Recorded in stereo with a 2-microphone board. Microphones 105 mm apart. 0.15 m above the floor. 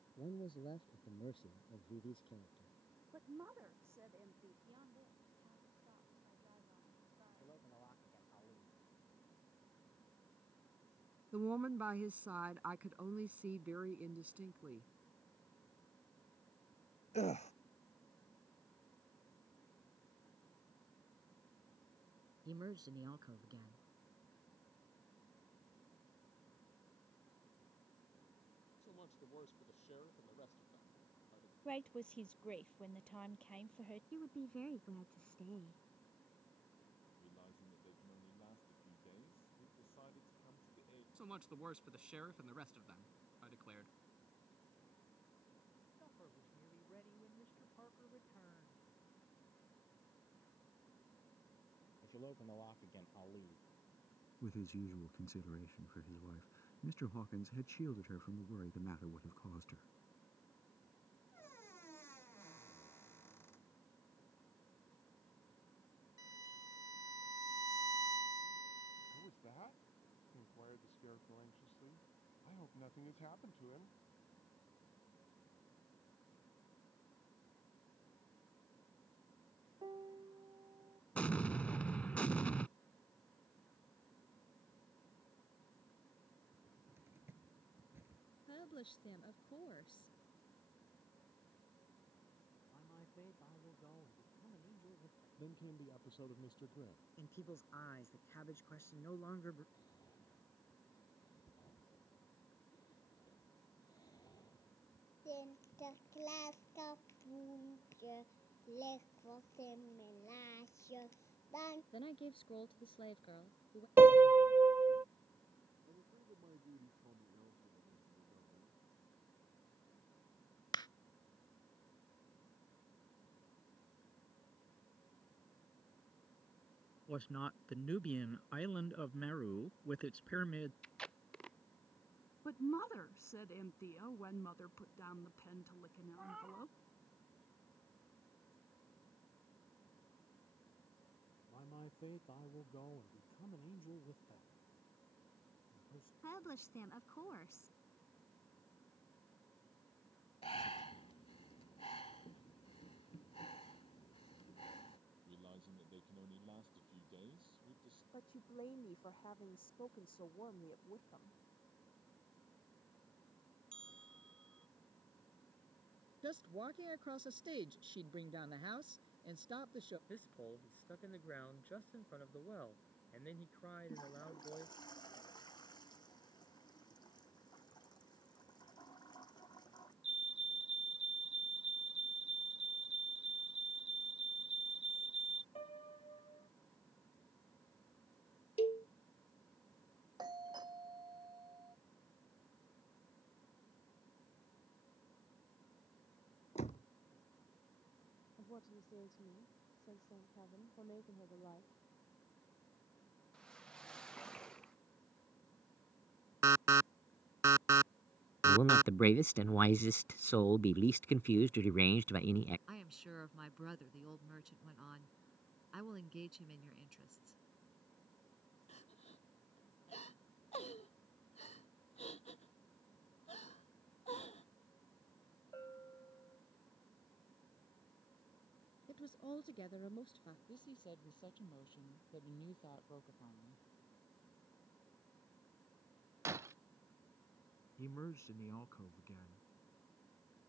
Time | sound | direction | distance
0.2 | a man speaking | 45° left (ahead or behind) | ?
3.1 | a woman speaking | 20° right (ahead or behind) | ?
4.7 | a woman speaking | 45° right (ahead or behind) | ?
7.3 | a man speaking | 25° left (ahead or behind) | ?
11.3 | a woman speaking | 15° right (ahead or behind) | ?
17.1 | a gasp | 80° left | ?
22.4 | a man speaking | 35° right (ahead or behind) | ?
28.8 | a man speaking | 75° left (ahead or behind) | ?
31.6 | a woman speaking | 10° left (ahead or behind) | ?
34.1 | a woman speaking | 10° left (ahead or behind) | ?
37.2 | a man speaking | 55° left (ahead or behind) | ?
41.1 | a man speaking | 10° right (ahead or behind) | ?
46.0 | a man speaking | 15° left (ahead or behind) | ?
52.0 | a man speaking | 35° left (ahead or behind) | ?
54.4 | a man speaking | 25° left (ahead or behind) | ?
61.3 | a squeak | 20° left (ahead or behind) | ?
66.2 | a violin | 30° right (ahead or behind) | ?
69.1 | a man speaking | 70° left (ahead or behind) | ?
79.8 | a piano | 40° right (ahead or behind) | ?
81.2 | an explosion | 15° left (ahead or behind) | ?
86.5 | a cupboard door | 20° right (ahead or behind) | ?
88.5 | a woman speaking | 45° left (ahead or behind) | ?
92.7 | a man speaking | 20° left (ahead or behind) | ?
95.4 | a man speaking | 40° left (ahead or behind) | ?
97.2 | a man speaking | 25° left (ahead or behind) | ?
99.7 | whispering | 35° left (ahead or behind) | ?
105.2 | singing | 25° left (ahead or behind) | ?
111.9 | a woman speaking | 55° left (ahead or behind) | ?
114.0 | a piano | 20° right (ahead or behind) | ?
115.8 | a man speaking | 55° right (ahead or behind) | ?
120.7 | a clap | 40° left (ahead or behind) | ?
127.1 | a man speaking | 10° left (ahead or behind) | ?
130.8 | tape being pulled | 10° left (ahead or behind) | ?
132.4 | a woman speaking | 25° left (ahead or behind) | ?
136.2 | a cat meowing | 5° right (ahead or behind) | ?
141.5 | a man speaking | 50° left (ahead or behind) | ?
146.2 | a woman speaking | 25° left (ahead or behind) | ?
150.4 | breathing | 65° left (ahead or behind) | ?
155.2 | a man speaking | 50° right (ahead or behind) | ?
158.1 | a woman speaking | 50° left (ahead or behind) | ?
163.7 | a bell | 10° left (ahead or behind) | ?
166.2 | a woman speaking | 45° right (ahead or behind) | ?
170.1 | a man speaking | 15° left (ahead or behind) | ?
173.9 | a toilet flushing | 40° left (ahead or behind) | ?
180.0 | a fire alarm | 75° right (ahead or behind) | ?
185.6 | a piano | 60° left (ahead or behind) | ?
188.6 | a cowbell | 60° left (ahead or behind) | ?
190.2 | a doorbell | 40° right (ahead or behind) | ?
196.6 | a door slam | 80° left | ?
198.4 | a woman speaking | 35° left (ahead or behind) | ?
203.3 | a whoosh | 5° left (ahead or behind) | ?
206.4 | an alarm | 25° right (ahead or behind) | ?
208.4 | a man speaking | 20° left (ahead or behind) | ?
212.7 | a woman speaking | 5° right (ahead or behind) | ?
218.7 | crying | 75° left (ahead or behind) | ?
225.5 | a bell | 25° left (ahead or behind) | ?
228.9 | a woman speaking | 45° left (ahead or behind) | ?
230.5 | a woman speaking | 45° left (ahead or behind) | ?
236.2 | breaking glass | 25° right (ahead or behind) | ?
237.8 | a man speaking | 25° left (ahead or behind) | ?